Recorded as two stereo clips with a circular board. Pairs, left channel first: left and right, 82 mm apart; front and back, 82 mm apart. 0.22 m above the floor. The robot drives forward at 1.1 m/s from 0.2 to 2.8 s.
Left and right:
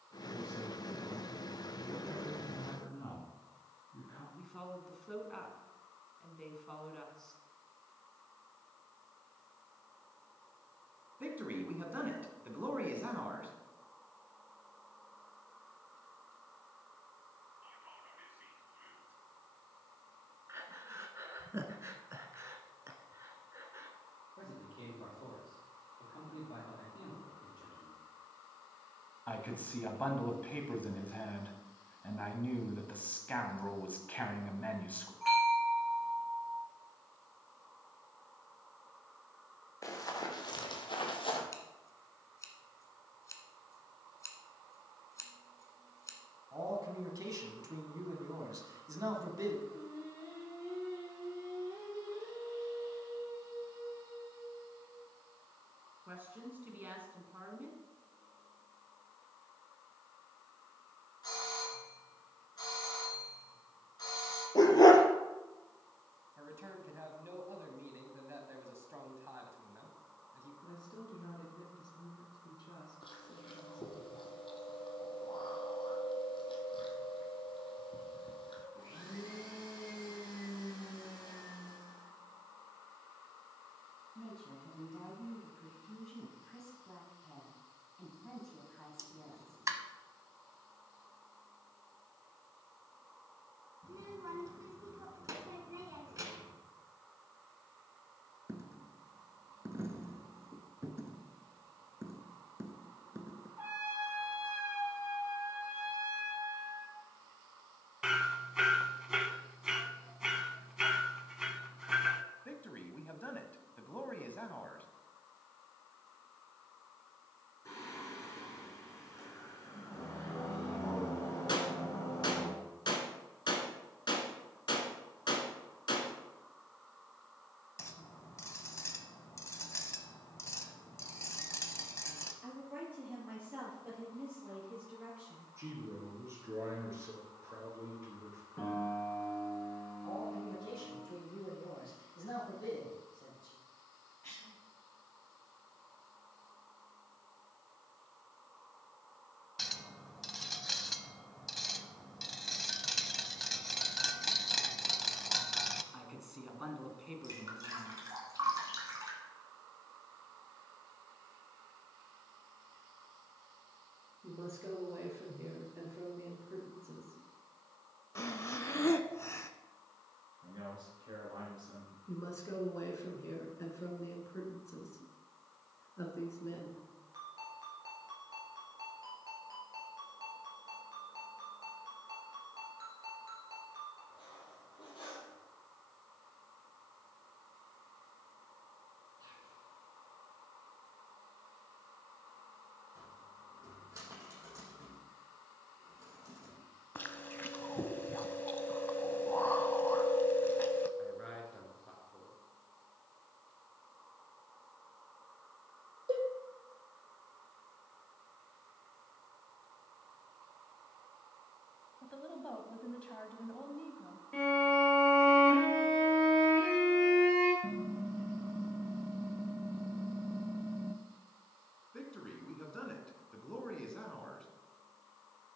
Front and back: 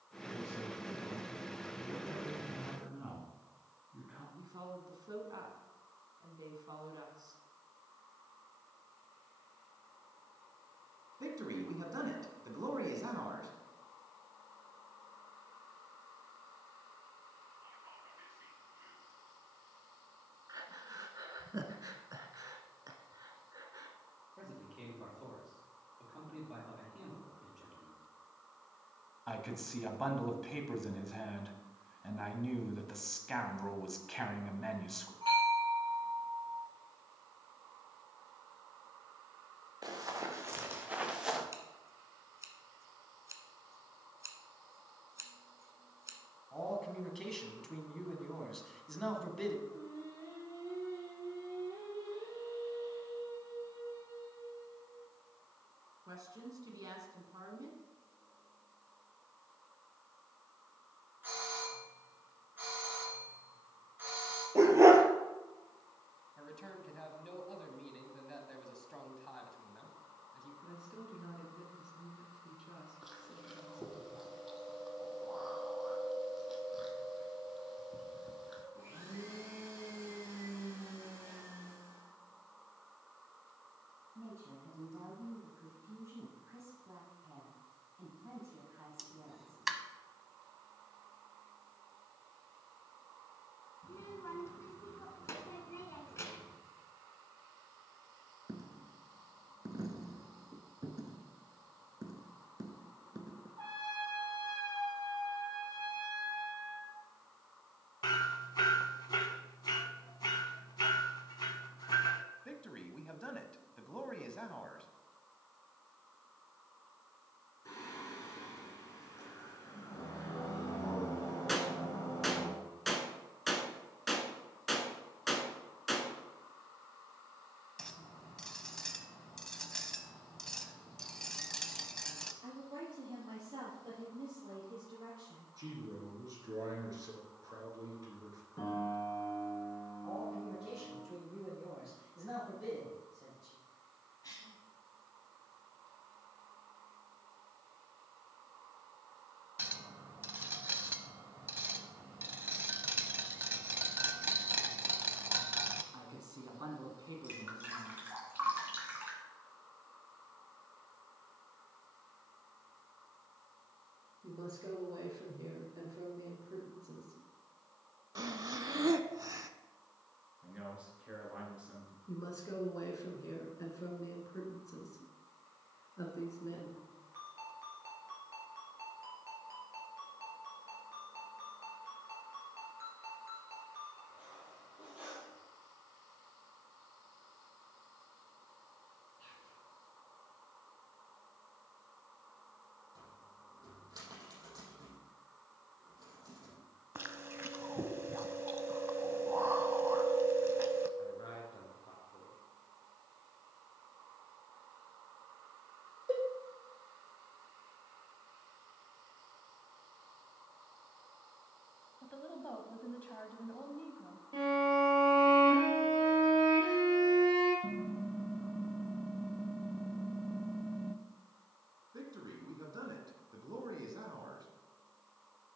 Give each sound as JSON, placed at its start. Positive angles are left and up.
{"t": 0.2, "sound": "a man speaking", "azimuth_deg": 35, "distance_m": 3.0}
{"t": 4.4, "sound": "a woman speaking", "azimuth_deg": 175, "distance_m": 1.9}
{"t": 11.2, "sound": "a man speaking", "azimuth_deg": -155, "distance_m": 2.0}
{"t": 17.6, "sound": "whispering", "azimuth_deg": -145, "distance_m": 1.8}
{"t": 20.5, "sound": "breathing", "azimuth_deg": -145, "distance_m": 1.1}
{"t": 24.4, "sound": "a man speaking", "azimuth_deg": 95, "distance_m": 6.0}
{"t": 29.3, "sound": "a man speaking", "azimuth_deg": 80, "distance_m": 1.4}
{"t": 35.2, "sound": "a bell", "azimuth_deg": -175, "distance_m": 4.5}
{"t": 39.8, "sound": "running footsteps", "azimuth_deg": 140, "distance_m": 2.5}
{"t": 41.5, "sound": "scissors", "azimuth_deg": 135, "distance_m": 1.5}
{"t": 46.5, "sound": "a man speaking", "azimuth_deg": -85, "distance_m": 2.0}
{"t": 49.6, "sound": "singing", "azimuth_deg": -140, "distance_m": 4.5}
{"t": 56.1, "sound": "a woman speaking", "azimuth_deg": -155, "distance_m": 2.0}
{"t": 61.2, "sound": "a doorbell", "azimuth_deg": 120, "distance_m": 4.0}
{"t": 64.5, "sound": "a dog barking", "azimuth_deg": 130, "distance_m": 1.1}
{"t": 66.4, "sound": "a man speaking", "azimuth_deg": -75, "distance_m": 1.6}
{"t": 70.6, "sound": "a woman speaking", "azimuth_deg": 100, "distance_m": 3.0}
{"t": 73.0, "sound": "chewing", "azimuth_deg": 95, "distance_m": 1.7}
{"t": 78.8, "sound": "a blender", "azimuth_deg": 125, "distance_m": 3.5}
{"t": 84.2, "sound": "a woman speaking", "azimuth_deg": 170, "distance_m": 1.8}
{"t": 89.0, "sound": "a pop", "azimuth_deg": -95, "distance_m": 1.0}
{"t": 93.8, "sound": "a child speaking", "azimuth_deg": -50, "distance_m": 1.7}
{"t": 98.5, "sound": "a dropped coin", "azimuth_deg": -145, "distance_m": 1.2}
{"t": 103.6, "sound": "a trumpet", "azimuth_deg": -155, "distance_m": 3.0}
{"t": 108.0, "sound": "hammering", "azimuth_deg": -10, "distance_m": 0.6}
{"t": 112.5, "sound": "a man speaking", "azimuth_deg": 65, "distance_m": 1.0}
{"t": 117.7, "sound": "singing", "azimuth_deg": 45, "distance_m": 3.0}
{"t": 121.5, "sound": "a gunshot", "azimuth_deg": 90, "distance_m": 1.5}
{"t": 127.8, "sound": "a clink", "azimuth_deg": 80, "distance_m": 0.8}
{"t": 132.4, "sound": "a woman speaking", "azimuth_deg": -160, "distance_m": 5.0}
{"t": 135.6, "sound": "a man speaking", "azimuth_deg": -145, "distance_m": 4.0}
{"t": 138.6, "sound": "a piano", "azimuth_deg": 35, "distance_m": 3.5}
{"t": 140.0, "sound": "a man speaking", "azimuth_deg": 105, "distance_m": 6.0}
{"t": 144.2, "sound": "a cough", "azimuth_deg": 40, "distance_m": 4.0}
{"t": 149.6, "sound": "a clink", "azimuth_deg": 175, "distance_m": 0.6}
{"t": 155.9, "sound": "a man speaking", "azimuth_deg": -175, "distance_m": 2.0}
{"t": 157.2, "sound": "dripping", "azimuth_deg": -120, "distance_m": 2.5}
{"t": 164.2, "sound": "a woman speaking", "azimuth_deg": -145, "distance_m": 4.0}
{"t": 168.2, "sound": "breathing", "azimuth_deg": 145, "distance_m": 0.6}
{"t": 170.4, "sound": "a man speaking", "azimuth_deg": -105, "distance_m": 4.0}
{"t": 172.1, "sound": "a woman speaking", "azimuth_deg": 40, "distance_m": 2.5}
{"t": 177.1, "sound": "a ringtone", "azimuth_deg": -130, "distance_m": 3.0}
{"t": 184.1, "sound": "cutlery clinking", "azimuth_deg": 110, "distance_m": 4.0}
{"t": 189.2, "sound": "whispering", "azimuth_deg": -70, "distance_m": 2.5}
{"t": 192.9, "sound": "a cupboard door", "azimuth_deg": -145, "distance_m": 5.5}
{"t": 196.9, "sound": "chewing", "azimuth_deg": 140, "distance_m": 0.5}
{"t": 201.0, "sound": "a man speaking", "azimuth_deg": 10, "distance_m": 2.5}
{"t": 206.1, "sound": "a cowbell", "azimuth_deg": -105, "distance_m": 2.0}
{"t": 212.0, "sound": "a woman speaking", "azimuth_deg": 40, "distance_m": 1.1}
{"t": 214.3, "sound": "a violin", "azimuth_deg": 165, "distance_m": 3.0}
{"t": 217.6, "sound": "typing on a keyboard", "azimuth_deg": -80, "distance_m": 0.6}
{"t": 221.9, "sound": "a man speaking", "azimuth_deg": 170, "distance_m": 2.0}